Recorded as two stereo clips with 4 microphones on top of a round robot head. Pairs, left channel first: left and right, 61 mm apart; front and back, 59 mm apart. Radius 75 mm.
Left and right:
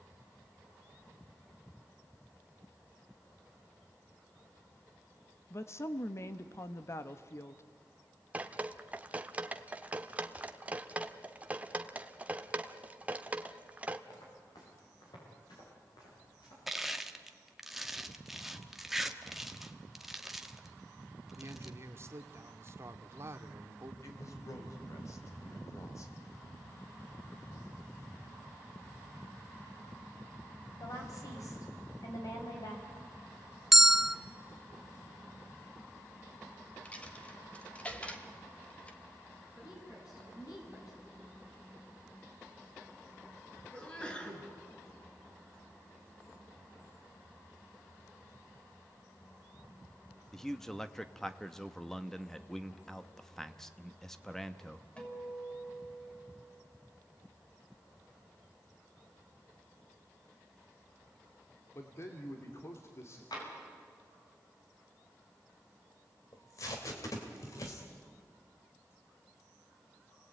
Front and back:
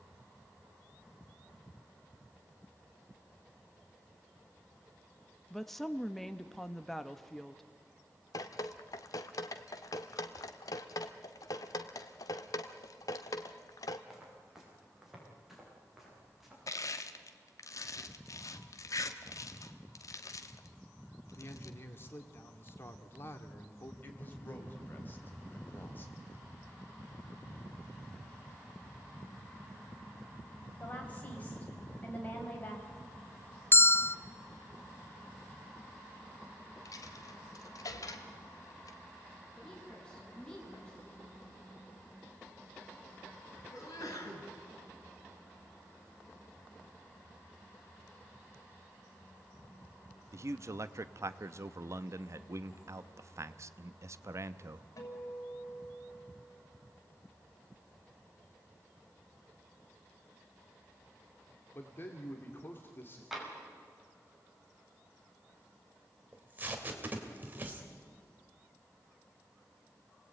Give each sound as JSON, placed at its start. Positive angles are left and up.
{"t": 5.5, "sound": "a woman speaking", "azimuth_deg": 85, "distance_m": 1.1}
{"t": 8.3, "sound": "dripping", "azimuth_deg": -25, "distance_m": 1.1}
{"t": 14.1, "sound": "footsteps", "azimuth_deg": 100, "distance_m": 8.5}
{"t": 16.7, "sound": "crushing", "azimuth_deg": -5, "distance_m": 1.4}
{"t": 21.4, "sound": "a man speaking", "azimuth_deg": -50, "distance_m": 2.0}
{"t": 24.0, "sound": "a man speaking", "azimuth_deg": 60, "distance_m": 4.0}
{"t": 30.8, "sound": "a woman speaking", "azimuth_deg": 65, "distance_m": 5.5}
{"t": 33.7, "sound": "a bell", "azimuth_deg": -10, "distance_m": 0.7}
{"t": 36.9, "sound": "a dropped coin", "azimuth_deg": 20, "distance_m": 1.9}
{"t": 39.5, "sound": "a woman speaking", "azimuth_deg": 80, "distance_m": 7.5}
{"t": 43.7, "sound": "a sneeze", "azimuth_deg": 20, "distance_m": 6.5}
{"t": 50.3, "sound": "a man speaking", "azimuth_deg": 170, "distance_m": 0.9}
{"t": 55.0, "sound": "a guitar", "azimuth_deg": 20, "distance_m": 6.0}
{"t": 61.7, "sound": "a man speaking", "azimuth_deg": 50, "distance_m": 2.5}
{"t": 63.3, "sound": "tapping", "azimuth_deg": 95, "distance_m": 6.0}
{"t": 66.3, "sound": "tape being pulled", "azimuth_deg": 125, "distance_m": 3.0}